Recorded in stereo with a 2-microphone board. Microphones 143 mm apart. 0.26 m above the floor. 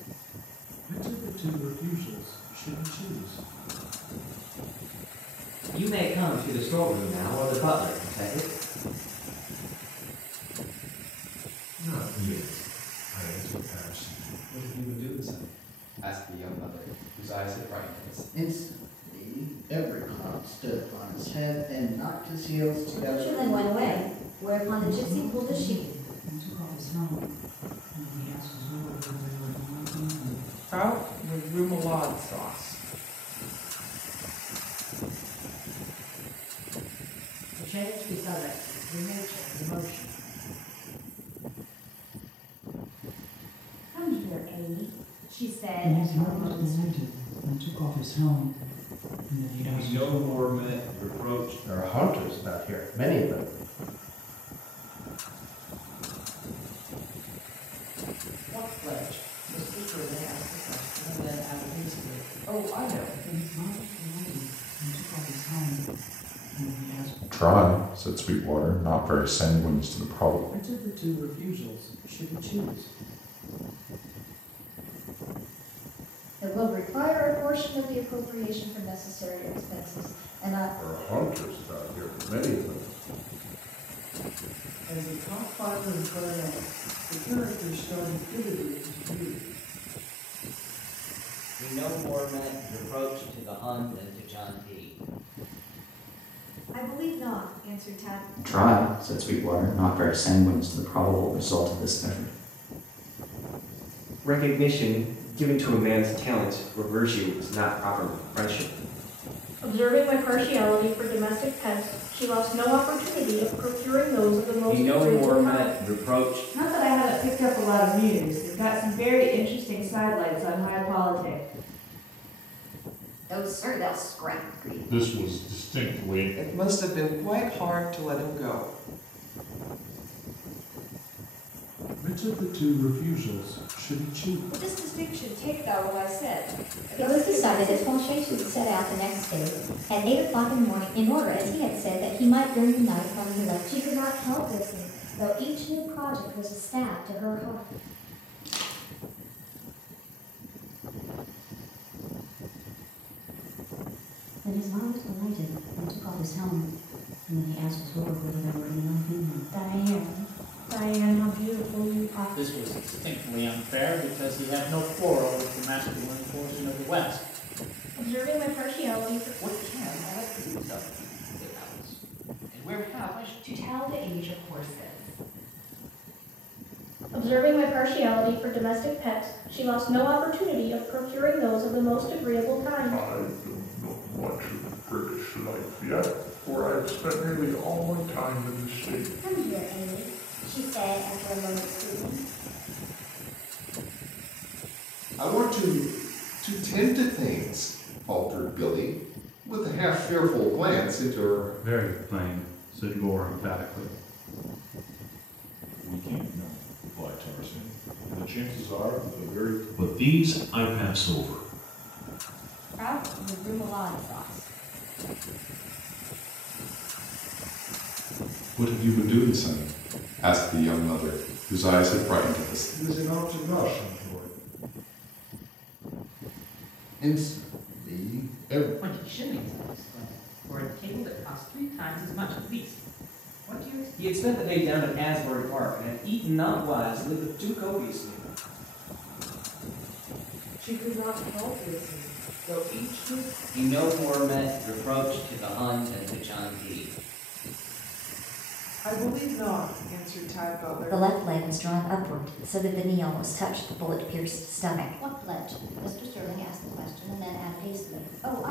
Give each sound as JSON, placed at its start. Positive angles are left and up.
{"t": 0.8, "sound": "a man speaking", "side_deg": -15, "distance_m": 1.4}
{"t": 5.7, "sound": "a man speaking", "side_deg": 40, "distance_m": 1.9}
{"t": 11.8, "sound": "a man speaking", "side_deg": -35, "distance_m": 2.0}
{"t": 14.5, "sound": "a man speaking", "side_deg": -30, "distance_m": 1.4}
{"t": 18.3, "sound": "a man speaking", "side_deg": -55, "distance_m": 2.5}
{"t": 22.9, "sound": "a woman speaking", "side_deg": -45, "distance_m": 1.9}
{"t": 24.8, "sound": "a woman speaking", "side_deg": -55, "distance_m": 2.5}
{"t": 30.7, "sound": "a woman speaking", "side_deg": 0, "distance_m": 0.9}
{"t": 37.6, "sound": "a man speaking", "side_deg": -25, "distance_m": 1.9}
{"t": 43.9, "sound": "a woman speaking", "side_deg": -20, "distance_m": 1.6}
{"t": 45.8, "sound": "a woman speaking", "side_deg": 55, "distance_m": 1.5}
{"t": 49.7, "sound": "a man speaking", "side_deg": -55, "distance_m": 2.0}
{"t": 51.6, "sound": "a man speaking", "side_deg": -5, "distance_m": 1.5}
{"t": 58.5, "sound": "a woman speaking", "side_deg": -5, "distance_m": 1.5}
{"t": 63.2, "sound": "a woman speaking", "side_deg": 20, "distance_m": 1.9}
{"t": 67.2, "sound": "a man speaking", "side_deg": 5, "distance_m": 1.0}
{"t": 70.5, "sound": "a man speaking", "side_deg": -15, "distance_m": 0.9}
{"t": 76.4, "sound": "a woman speaking", "side_deg": -25, "distance_m": 1.0}
{"t": 80.8, "sound": "a man speaking", "side_deg": -10, "distance_m": 1.0}
{"t": 84.9, "sound": "a woman speaking", "side_deg": -5, "distance_m": 1.3}
{"t": 91.6, "sound": "a man speaking", "side_deg": -20, "distance_m": 1.1}
{"t": 96.7, "sound": "a woman speaking", "side_deg": 15, "distance_m": 1.7}
{"t": 98.4, "sound": "a man speaking", "side_deg": 5, "distance_m": 2.0}
{"t": 104.2, "sound": "a man speaking", "side_deg": 25, "distance_m": 1.9}
{"t": 109.6, "sound": "a woman speaking", "side_deg": -15, "distance_m": 1.2}
{"t": 114.7, "sound": "a man speaking", "side_deg": -15, "distance_m": 1.0}
{"t": 116.5, "sound": "a woman speaking", "side_deg": -35, "distance_m": 2.5}
{"t": 123.3, "sound": "a woman speaking", "side_deg": -20, "distance_m": 1.4}
{"t": 124.9, "sound": "a man speaking", "side_deg": 30, "distance_m": 1.2}
{"t": 126.3, "sound": "a woman speaking", "side_deg": 0, "distance_m": 1.3}
{"t": 132.0, "sound": "a man speaking", "side_deg": 20, "distance_m": 1.0}
{"t": 134.5, "sound": "a woman speaking", "side_deg": 50, "distance_m": 1.4}
{"t": 137.0, "sound": "a woman speaking", "side_deg": 35, "distance_m": 1.3}
{"t": 143.7, "sound": "a woman speaking", "side_deg": -25, "distance_m": 1.9}
{"t": 148.4, "sound": "crushing", "side_deg": 35, "distance_m": 0.7}
{"t": 154.4, "sound": "a woman speaking", "side_deg": -30, "distance_m": 1.4}
{"t": 159.5, "sound": "a woman speaking", "side_deg": -25, "distance_m": 1.2}
{"t": 162.3, "sound": "a man speaking", "side_deg": -25, "distance_m": 1.0}
{"t": 168.0, "sound": "a woman speaking", "side_deg": 0, "distance_m": 1.8}
{"t": 169.4, "sound": "a man speaking", "side_deg": 10, "distance_m": 1.4}
{"t": 173.4, "sound": "a woman speaking", "side_deg": -45, "distance_m": 2.5}
{"t": 177.1, "sound": "a woman speaking", "side_deg": -20, "distance_m": 1.2}
{"t": 182.9, "sound": "a man speaking", "side_deg": 15, "distance_m": 1.0}
{"t": 189.2, "sound": "a woman speaking", "side_deg": -5, "distance_m": 1.2}
{"t": 195.2, "sound": "a man speaking", "side_deg": -35, "distance_m": 1.2}
{"t": 201.6, "sound": "a man speaking", "side_deg": 5, "distance_m": 1.5}
{"t": 205.8, "sound": "a man speaking", "side_deg": 35, "distance_m": 1.5}
{"t": 209.8, "sound": "a man speaking", "side_deg": -45, "distance_m": 1.7}
{"t": 212.8, "sound": "a woman speaking", "side_deg": 5, "distance_m": 1.2}
{"t": 218.6, "sound": "a man speaking", "side_deg": -35, "distance_m": 1.5}
{"t": 222.8, "sound": "a man speaking", "side_deg": -55, "distance_m": 2.5}
{"t": 227.0, "sound": "a man speaking", "side_deg": 0, "distance_m": 1.5}
{"t": 228.8, "sound": "a man speaking", "side_deg": 10, "distance_m": 2.0}
{"t": 234.0, "sound": "a man speaking", "side_deg": -15, "distance_m": 1.2}
{"t": 240.6, "sound": "a woman speaking", "side_deg": -60, "distance_m": 2.0}
{"t": 243.5, "sound": "a man speaking", "side_deg": -40, "distance_m": 1.3}
{"t": 248.8, "sound": "a woman speaking", "side_deg": 20, "distance_m": 1.6}
{"t": 250.9, "sound": "a woman speaking", "side_deg": -15, "distance_m": 1.2}
{"t": 255.0, "sound": "a woman speaking", "side_deg": -35, "distance_m": 1.2}